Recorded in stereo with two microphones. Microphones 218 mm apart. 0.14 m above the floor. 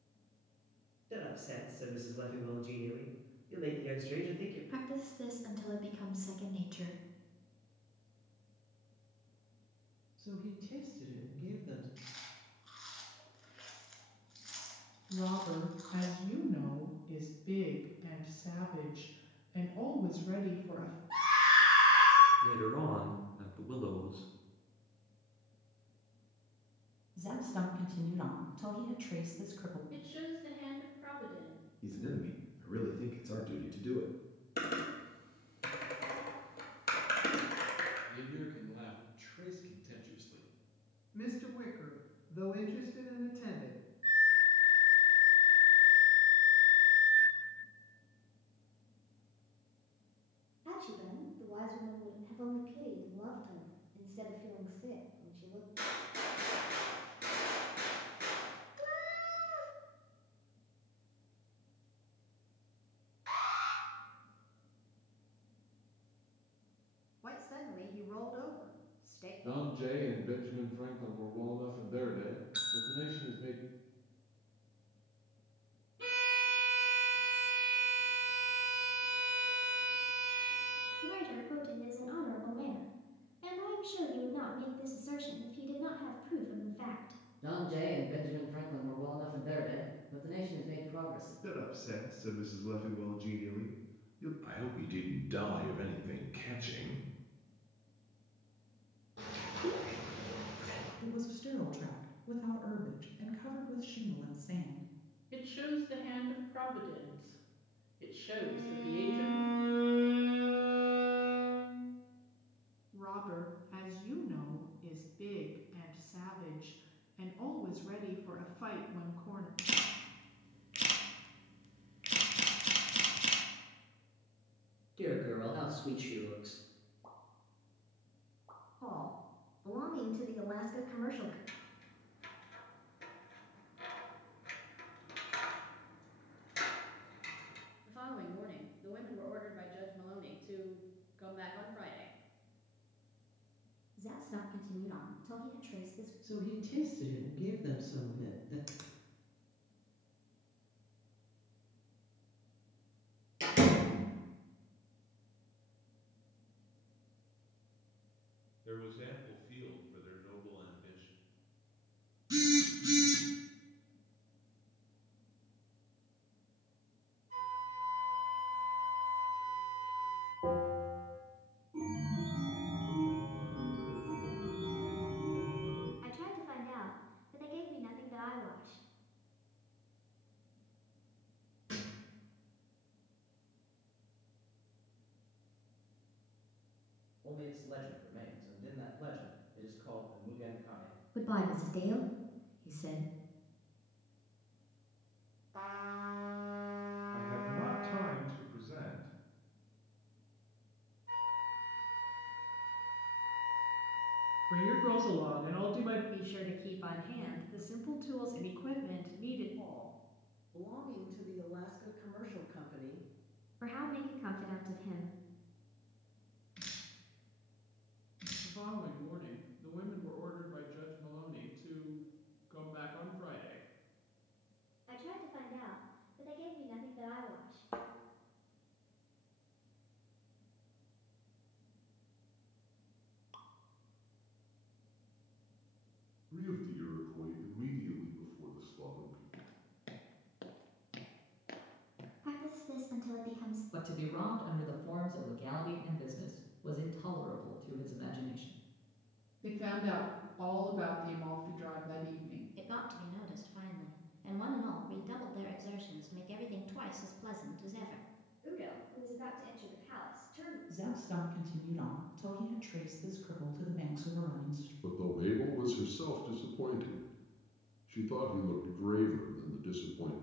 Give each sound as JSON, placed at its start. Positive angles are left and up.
{"t": 1.1, "sound": "a man speaking", "side_deg": -30, "distance_m": 3.5}
{"t": 4.7, "sound": "a woman speaking", "side_deg": -5, "distance_m": 1.8}
{"t": 10.2, "sound": "a woman speaking", "side_deg": -40, "distance_m": 3.0}
{"t": 12.0, "sound": "chewing", "side_deg": 0, "distance_m": 1.3}
{"t": 15.1, "sound": "a woman speaking", "side_deg": 20, "distance_m": 2.5}
{"t": 21.1, "sound": "a scream", "side_deg": -20, "distance_m": 2.5}
{"t": 22.4, "sound": "a man speaking", "side_deg": 5, "distance_m": 1.2}
{"t": 27.2, "sound": "a woman speaking", "side_deg": -5, "distance_m": 3.5}
{"t": 29.9, "sound": "a woman speaking", "side_deg": -45, "distance_m": 2.5}
{"t": 31.8, "sound": "a man speaking", "side_deg": 20, "distance_m": 1.3}
{"t": 34.6, "sound": "typing on a keyboard", "side_deg": 45, "distance_m": 1.3}
{"t": 38.1, "sound": "a man speaking", "side_deg": -55, "distance_m": 2.5}
{"t": 41.1, "sound": "a woman speaking", "side_deg": 10, "distance_m": 1.6}
{"t": 44.0, "sound": "a flute", "side_deg": -20, "distance_m": 1.0}
{"t": 50.6, "sound": "a woman speaking", "side_deg": -25, "distance_m": 2.0}
{"t": 55.8, "sound": "a gunshot", "side_deg": -50, "distance_m": 1.7}
{"t": 58.8, "sound": "a cat meowing", "side_deg": -40, "distance_m": 0.5}
{"t": 63.3, "sound": "an alarm", "side_deg": -55, "distance_m": 2.0}
{"t": 67.2, "sound": "a woman speaking", "side_deg": 10, "distance_m": 1.1}
{"t": 69.4, "sound": "a man speaking", "side_deg": -25, "distance_m": 3.0}
{"t": 72.5, "sound": "a bell", "side_deg": -5, "distance_m": 0.9}
{"t": 76.0, "sound": "a violin", "side_deg": -60, "distance_m": 2.5}
{"t": 81.0, "sound": "a woman speaking", "side_deg": 25, "distance_m": 1.3}
{"t": 87.4, "sound": "a man speaking", "side_deg": -55, "distance_m": 1.9}
{"t": 91.4, "sound": "a man speaking", "side_deg": 5, "distance_m": 1.9}
{"t": 94.4, "sound": "a man speaking", "side_deg": -10, "distance_m": 1.8}
{"t": 99.2, "sound": "a bird", "side_deg": -55, "distance_m": 2.0}
{"t": 101.0, "sound": "a woman speaking", "side_deg": 45, "distance_m": 1.4}
{"t": 105.3, "sound": "a woman speaking", "side_deg": -50, "distance_m": 3.0}
{"t": 108.4, "sound": "a violin", "side_deg": -85, "distance_m": 1.2}
{"t": 112.9, "sound": "a woman speaking", "side_deg": 5, "distance_m": 1.0}
{"t": 119.6, "sound": "a camera shutter", "side_deg": -35, "distance_m": 0.6}
{"t": 125.0, "sound": "a man speaking", "side_deg": -25, "distance_m": 2.5}
{"t": 127.0, "sound": "a pop", "side_deg": -20, "distance_m": 2.5}
{"t": 128.8, "sound": "a woman speaking", "side_deg": 5, "distance_m": 1.6}
{"t": 131.5, "sound": "scissors", "side_deg": 55, "distance_m": 0.9}
{"t": 137.8, "sound": "a woman speaking", "side_deg": -5, "distance_m": 1.7}
{"t": 144.0, "sound": "a woman speaking", "side_deg": 15, "distance_m": 1.6}
{"t": 146.2, "sound": "a woman speaking", "side_deg": 55, "distance_m": 1.9}
{"t": 148.7, "sound": "a finger snap", "side_deg": -20, "distance_m": 0.8}
{"t": 153.4, "sound": "a door slam", "side_deg": -65, "distance_m": 2.5}
{"t": 158.7, "sound": "a man speaking", "side_deg": 35, "distance_m": 1.7}
{"t": 162.3, "sound": "a phone buzzing", "side_deg": -15, "distance_m": 1.0}
{"t": 167.3, "sound": "a flute", "side_deg": -35, "distance_m": 1.0}
{"t": 170.4, "sound": "a bell", "side_deg": -50, "distance_m": 3.0}
{"t": 171.7, "sound": "a chime", "side_deg": -25, "distance_m": 0.9}
{"t": 176.0, "sound": "a woman speaking", "side_deg": -10, "distance_m": 1.1}
{"t": 181.7, "sound": "a thud", "side_deg": -75, "distance_m": 2.0}
{"t": 187.2, "sound": "a man speaking", "side_deg": -30, "distance_m": 2.5}
{"t": 191.2, "sound": "a woman speaking", "side_deg": 15, "distance_m": 1.3}
{"t": 195.5, "sound": "a trumpet", "side_deg": -15, "distance_m": 1.3}
{"t": 197.1, "sound": "a man speaking", "side_deg": -45, "distance_m": 3.0}
{"t": 201.1, "sound": "a flute", "side_deg": 60, "distance_m": 0.8}
{"t": 204.5, "sound": "a woman speaking", "side_deg": -20, "distance_m": 1.1}
{"t": 206.1, "sound": "a woman speaking", "side_deg": 10, "distance_m": 1.1}
{"t": 209.6, "sound": "a woman speaking", "side_deg": -45, "distance_m": 2.5}
{"t": 213.6, "sound": "a woman speaking", "side_deg": -5, "distance_m": 1.0}
{"t": 216.6, "sound": "dripping", "side_deg": 5, "distance_m": 1.3}
{"t": 218.4, "sound": "a woman speaking", "side_deg": 20, "distance_m": 1.2}
{"t": 224.9, "sound": "a woman speaking", "side_deg": -25, "distance_m": 2.5}
{"t": 227.7, "sound": "a thud", "side_deg": 10, "distance_m": 1.0}
{"t": 233.3, "sound": "dripping", "side_deg": -40, "distance_m": 0.6}
{"t": 236.3, "sound": "a man speaking", "side_deg": -20, "distance_m": 1.5}
{"t": 239.3, "sound": "footsteps", "side_deg": 65, "distance_m": 1.5}
{"t": 242.2, "sound": "a woman speaking", "side_deg": -15, "distance_m": 1.1}
{"t": 243.7, "sound": "a man speaking", "side_deg": 25, "distance_m": 1.5}
{"t": 249.4, "sound": "a woman speaking", "side_deg": -20, "distance_m": 2.0}
{"t": 252.6, "sound": "a woman speaking", "side_deg": -35, "distance_m": 1.2}
{"t": 258.4, "sound": "a woman speaking", "side_deg": -50, "distance_m": 2.5}
{"t": 260.7, "sound": "a woman speaking", "side_deg": -35, "distance_m": 2.5}
{"t": 264.8, "sound": "a man speaking", "side_deg": 30, "distance_m": 1.2}